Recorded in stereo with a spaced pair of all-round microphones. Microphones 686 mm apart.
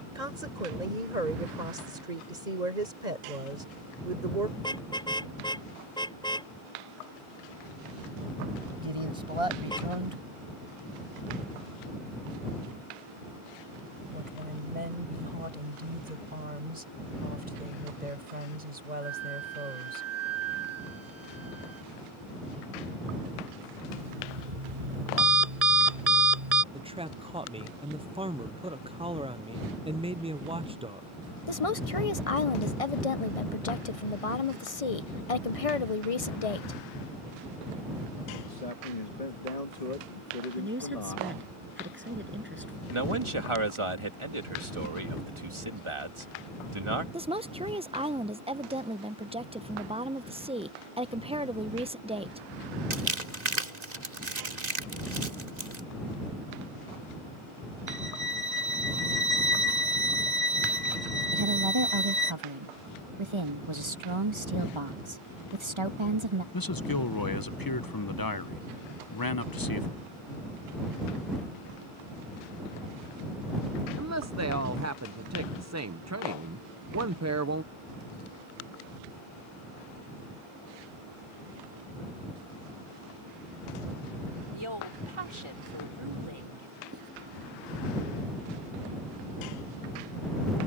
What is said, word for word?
Consequently, he hurried across the street to see where his pet was, with the work... Gideon Splat returned. But when men behaughting deeds of arms, oft they hurt their friends as well as their foes. The trap caught me, and the farmer put a collar on me and made me a watchdog. This most curious island has evidently been projected from the bottom of the sea at a comparatively recent date. Sapling is bent down to it. The news had spread, but excited interest. Now when Scheherazade had ended her story of the two Sinbads, Dunar... This most curious island has evidently been projected from the bottom of the sea at a comparatively recent date. Outer covering. Within was a strong steel box with stout bands of metal. Missus Gilroy has appeared from the diary. Ran up to see if... Unless they all happen to take the same train, one pair won't... Your passion for ruling.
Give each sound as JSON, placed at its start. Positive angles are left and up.
{"t": 0.1, "sound": "a woman speaking", "side_deg": -85}
{"t": 4.6, "sound": "a car horn", "side_deg": 5}
{"t": 8.8, "sound": "a man speaking", "side_deg": -50}
{"t": 14.1, "sound": "a woman speaking", "side_deg": -75}
{"t": 19.0, "sound": "a flute", "side_deg": 35}
{"t": 23.9, "sound": "an alarm clock", "side_deg": -55}
{"t": 26.7, "sound": "a man speaking", "side_deg": -10}
{"t": 31.5, "sound": "a woman speaking", "side_deg": 50}
{"t": 38.4, "sound": "a man speaking", "side_deg": 55}
{"t": 40.6, "sound": "a woman speaking", "side_deg": -15}
{"t": 42.9, "sound": "a man speaking", "side_deg": -40}
{"t": 47.1, "sound": "a woman speaking", "side_deg": -10}
{"t": 52.9, "sound": "crumpling", "side_deg": -65}
{"t": 57.9, "sound": "a violin", "side_deg": -60}
{"t": 61.3, "sound": "a woman speaking", "side_deg": -40}
{"t": 66.5, "sound": "a man speaking", "side_deg": 30}
{"t": 74.0, "sound": "a woman speaking", "side_deg": -25}
{"t": 84.5, "sound": "a woman speaking", "side_deg": -40}
{"t": 86.9, "sound": "writing", "side_deg": -20}